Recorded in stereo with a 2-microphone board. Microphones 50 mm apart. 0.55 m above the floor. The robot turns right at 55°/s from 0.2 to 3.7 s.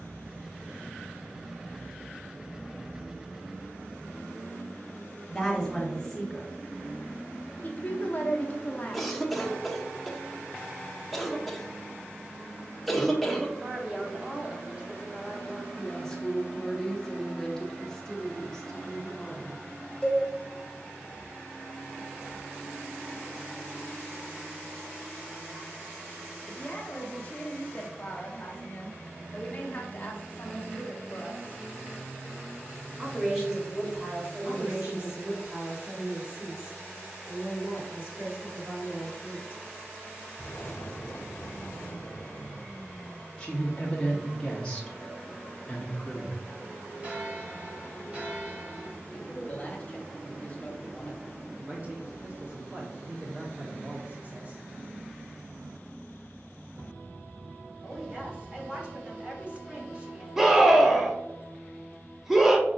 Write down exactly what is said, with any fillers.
That is one of his secrets. He threw the letter into the lab. Barbie owns all of them since the lab one. Yeah, school parties and mental festivities to be on. Yeah, we're the cheerleading said Clara passing him, but we may have to ask someone to move it for us. Operations of the wood pile suddenly Operations of the wood pile suddenly ceased. The young knight was first with the violent group. She had evidently guessed and approved. The last gentleman who spoke to one of them might take his pistols and fight if he could wrap up with all the success. Oh yes, I watch for them every spring, Michigan.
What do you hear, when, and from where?
5.3 s a woman speaking: 5° right (ahead or behind), 1.3 m
7.6 s a woman speaking: 35° left (ahead or behind), 0.7 m
8.9 s a cough: centre (ahead or behind), 0.7 m
13.6 s a woman speaking: 20° right (ahead or behind), 0.9 m
15.8 s a woman speaking: 15° left (ahead or behind), 0.9 m
20.0 s a cowbell: 10° left (ahead or behind), 1.3 m
26.4 s a woman speaking: 35° left (ahead or behind), 1.2 m
33.0 s a woman speaking: 15° right (ahead or behind), 2.5 m
34.4 s a woman speaking: 50° right (ahead or behind), 2.0 m
40.4 s an explosion: 80° left, 0.8 m
43.4 s a woman speaking: 15° left (ahead or behind), 0.8 m
47.0 s a bell: 30° right (ahead or behind), 1.2 m
49.0 s a man speaking: 30° left (ahead or behind), 1.0 m
51.6 s a man speaking: 35° right (ahead or behind), 0.7 m
57.8 s a woman speaking: 25° right (ahead or behind), 1.1 m
60.4 s a scream: 10° right (ahead or behind), 0.6 m